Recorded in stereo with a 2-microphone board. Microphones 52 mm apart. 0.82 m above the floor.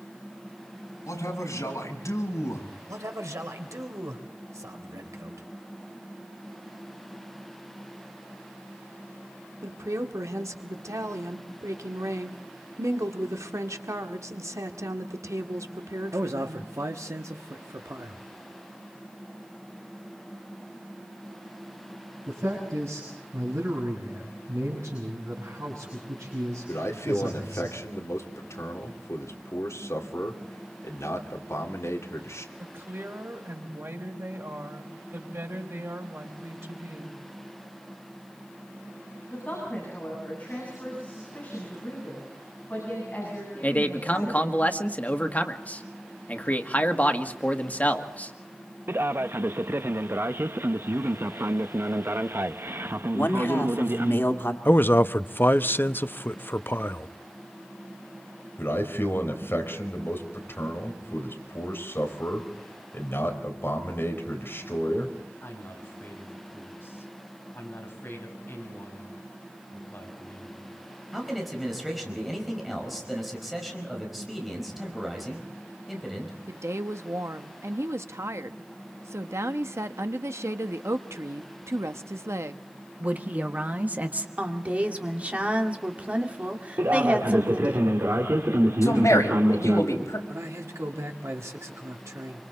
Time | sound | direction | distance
1.1 | a man speaking | 70° left (ahead or behind) | 6 m
2.9 | a man speaking | 75° right (ahead or behind) | 3 m
9.6 | a woman speaking | 75° right (ahead or behind) | 1.8 m
16.1 | a man speaking | 70° right (ahead or behind) | 1.1 m
22.3 | a man speaking | 60° right (ahead or behind) | 6 m
26.7 | a man speaking | 65° left (ahead or behind) | 3 m
32.6 | a woman speaking | 55° right (ahead or behind) | 3.5 m
39.3 | a woman speaking | 30° left (ahead or behind) | 8 m
43.6 | a man speaking | 30° left (ahead or behind) | 1.6 m
48.9 | a man speaking | 45° right (ahead or behind) | 0.8 m
53.1 | a man speaking | 45° left (ahead or behind) | 1.8 m
54.6 | a man speaking | 40° left (ahead or behind) | 0.6 m
58.6 | a man speaking | 45° left (ahead or behind) | 4 m
65.4 | a woman speaking | 45° left (ahead or behind) | 5.5 m
71.1 | a man speaking | centre (ahead or behind) | 4.5 m
76.5 | a woman speaking | 60° right (ahead or behind) | 1.0 m
83.0 | a woman speaking | 30° right (ahead or behind) | 1.4 m
84.4 | a woman speaking | 25° right (ahead or behind) | 2.5 m
86.8 | a man speaking | 55° right (ahead or behind) | 3 m
88.8 | a man speaking | 75° left (ahead or behind) | 5.5 m
90.3 | a man speaking | 60° right (ahead or behind) | 2.5 m